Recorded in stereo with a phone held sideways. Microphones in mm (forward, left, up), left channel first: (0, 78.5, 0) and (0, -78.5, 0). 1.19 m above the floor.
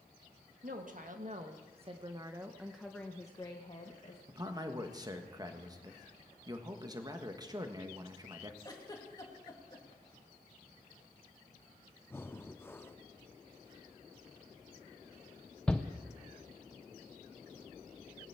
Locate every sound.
0.6 s a woman speaking: 65° right (ahead or behind), 1.7 m; by 4.2 s 45° left (ahead or behind), 1.3 m
4.3 s a man speaking: 25° right (ahead or behind), 1.5 m
8.7 s a giggle: 25° left (ahead or behind), 2 m
12.1 s breathing: 15° left (ahead or behind), 0.7 m
15.7 s a shout: 5° left (ahead or behind), 0.6 m